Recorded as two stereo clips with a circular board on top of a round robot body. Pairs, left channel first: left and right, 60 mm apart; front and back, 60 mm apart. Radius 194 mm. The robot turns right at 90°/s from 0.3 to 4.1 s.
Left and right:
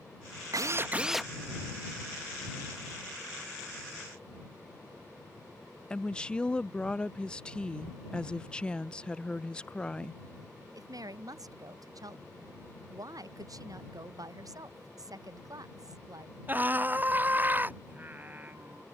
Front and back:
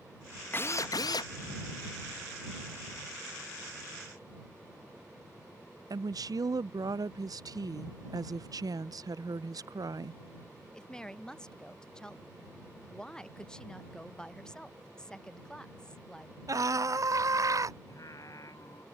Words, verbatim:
And when Sheila brought up his tea, as if chance had heard his cry, if Mary must go to Cheltenham, why could she not go by herself, second class, like... Ah!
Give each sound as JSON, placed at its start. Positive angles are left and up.
{"t": 0.5, "sound": "a drill", "azimuth_deg": -60}
{"t": 5.9, "sound": "a woman speaking", "azimuth_deg": 165}
{"t": 10.7, "sound": "a woman speaking", "azimuth_deg": -80}
{"t": 16.5, "sound": "a scream", "azimuth_deg": -150}
{"t": 17.9, "sound": "singing", "azimuth_deg": -30}